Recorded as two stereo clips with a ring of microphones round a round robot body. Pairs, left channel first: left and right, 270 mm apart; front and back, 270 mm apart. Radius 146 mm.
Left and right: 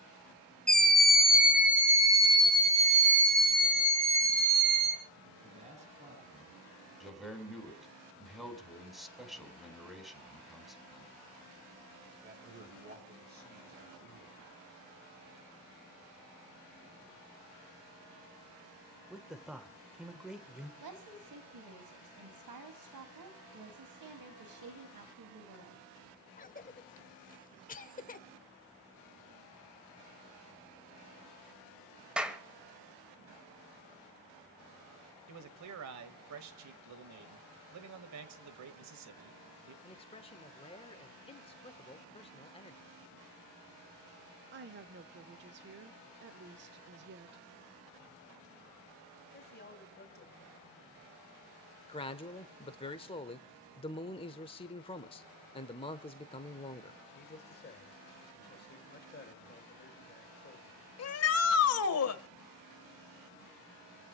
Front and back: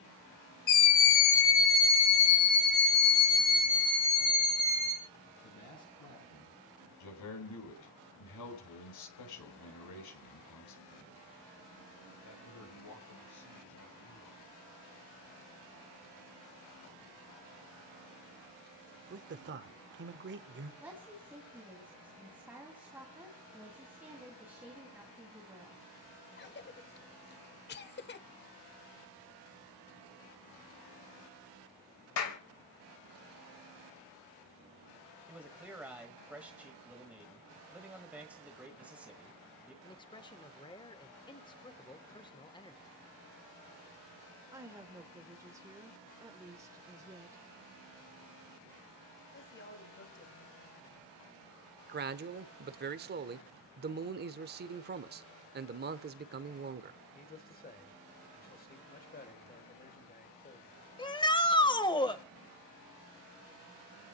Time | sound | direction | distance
0.7 | a scream | 5° left | 5 m
5.4 | a man speaking | 25° right | 10 m
7.0 | a man speaking | straight ahead | 3.5 m
12.2 | a man speaking | 35° right | 8 m
19.1 | a man speaking | 175° right | 1.1 m
20.8 | a woman speaking | 95° right | 2.5 m
26.4 | a cough | 40° left | 1.1 m
32.2 | a clap | 5° right | 1.8 m
35.3 | a man speaking | 95° right | 1.7 m
39.8 | a man speaking | 50° left | 1.0 m
44.5 | a woman speaking | 105° right | 1.0 m
49.3 | a woman speaking | 40° left | 3 m
51.9 | a man speaking | 150° left | 0.9 m
57.1 | a man speaking | 45° left | 1.8 m
61.0 | a shout | 70° left | 1.4 m